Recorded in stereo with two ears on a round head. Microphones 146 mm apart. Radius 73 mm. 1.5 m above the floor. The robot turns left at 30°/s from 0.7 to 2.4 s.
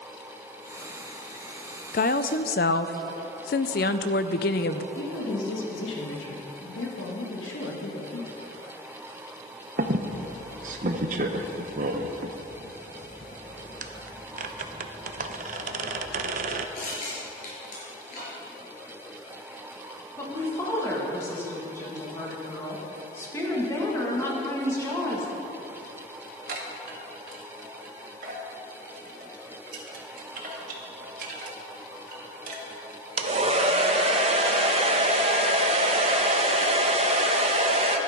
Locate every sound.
1.9 s a woman speaking: 55° left (ahead or behind), 0.5 m; by 4.8 s 65° left (ahead or behind), 0.5 m
5.0 s a woman speaking: 90° left, 2.5 m
9.8 s a squeak: 50° right (ahead or behind), 0.7 m
16.8 s crushing: 50° left (ahead or behind), 5 m
20.2 s a woman speaking: 20° left (ahead or behind), 2 m
26.5 s a chime: 55° right (ahead or behind), 1.7 m
33.2 s a hair dryer: 40° right (ahead or behind), 0.9 m